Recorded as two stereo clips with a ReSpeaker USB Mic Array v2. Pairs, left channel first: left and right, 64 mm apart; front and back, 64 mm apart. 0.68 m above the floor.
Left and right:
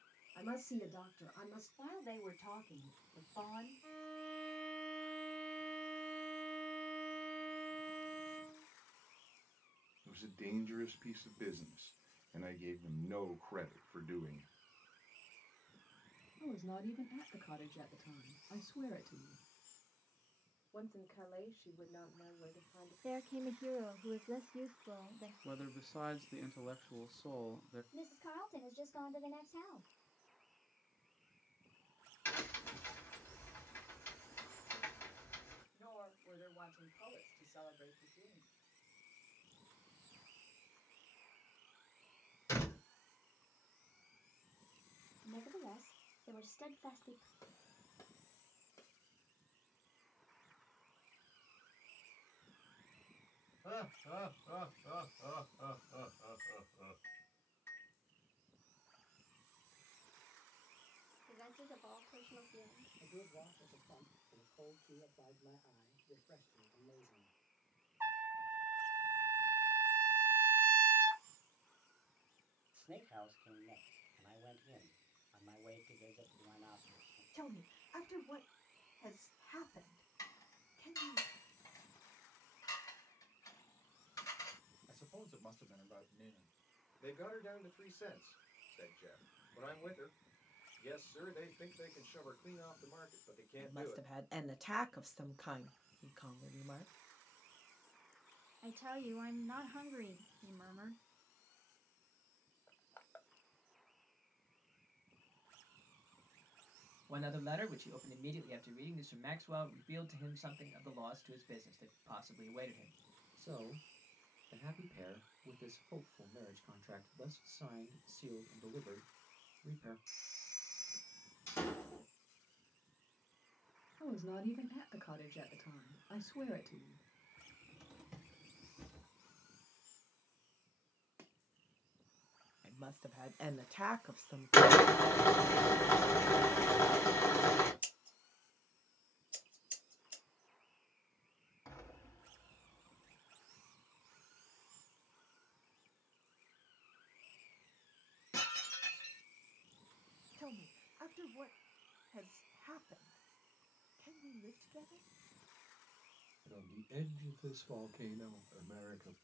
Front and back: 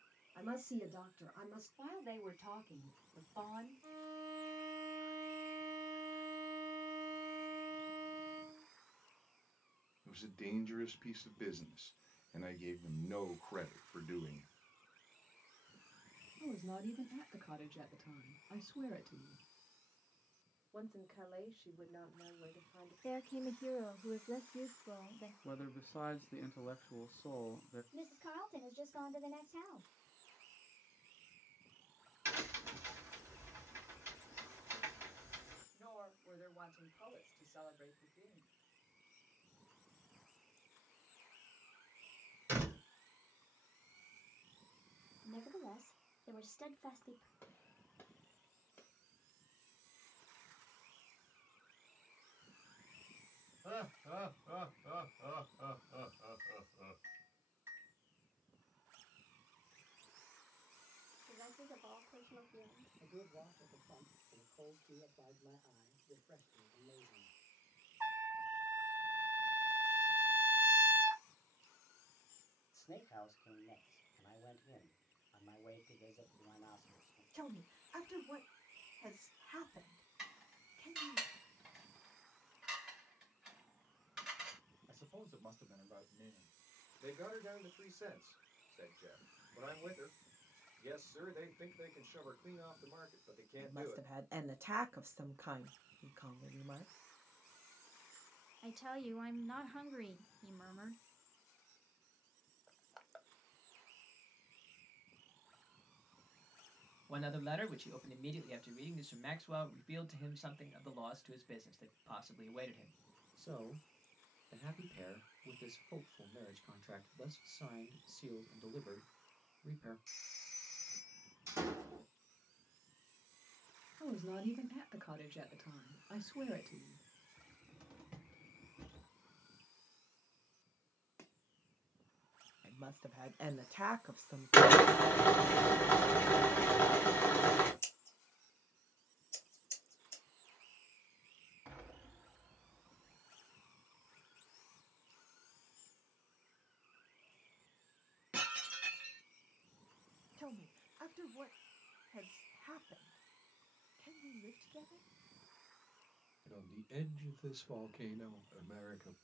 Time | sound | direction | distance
0.3 | a woman speaking | 125° left | 1.3 m
1.8 | a woman speaking | 125° left | 2.5 m
3.8 | a violin | 165° left | 0.8 m
10.1 | a man speaking | 70° right | 0.8 m
16.4 | a woman speaking | 85° left | 2 m
20.7 | a woman speaking | 100° left | 1.6 m
23.0 | a woman speaking | 40° right | 0.5 m
25.4 | a man speaking | 5° left | 0.7 m
27.9 | a woman speaking | 120° left | 2 m
32.2 | a crack | 135° left | 2 m
35.7 | a woman speaking | 85° left | 1.8 m
42.5 | a door slam | 125° left | 1.9 m
45.2 | a woman speaking | 70° left | 1.2 m
47.4 | a gunshot | 60° left | 1.1 m
53.6 | laughter | 120° left | 3 m
56.4 | a microwave | 135° left | 0.9 m
61.3 | a woman speaking | 165° left | 1.5 m
63.0 | a man speaking | 130° left | 2.5 m
68.0 | a trumpet | 135° right | 1.0 m
72.7 | a man speaking | 25° right | 1.1 m
77.3 | a woman speaking | 90° left | 2.5 m
80.2 | dishes clattering | 100° left | 2.5 m
84.9 | a man speaking | 175° left | 1.4 m
87.0 | a man speaking | 140° left | 1.5 m
93.6 | a woman speaking | 175° right | 0.8 m
98.6 | a woman speaking | 95° right | 0.5 m
102.7 | crushing | 90° left | 0.5 m
107.1 | a man speaking | 95° right | 1.0 m
113.4 | a man speaking | 100° right | 0.9 m
120.1 | a phone ringing | 85° left | 0.9 m
121.5 | a door slam | 140° left | 1.2 m
124.0 | a woman speaking | 105° left | 1.1 m
127.4 | a cupboard door | 150° right | 1.1 m
131.2 | chopping | 45° right | 0.8 m
132.6 | a woman speaking | 140° right | 0.6 m
134.5 | a drill | 55° left | 0.9 m
137.8 | scissors | 35° right | 1.3 m
141.7 | an explosion | 115° left | 2.5 m
148.3 | dishes clattering | 115° left | 1.3 m
150.4 | a woman speaking | 120° right | 0.6 m
156.4 | a man speaking | 90° right | 0.8 m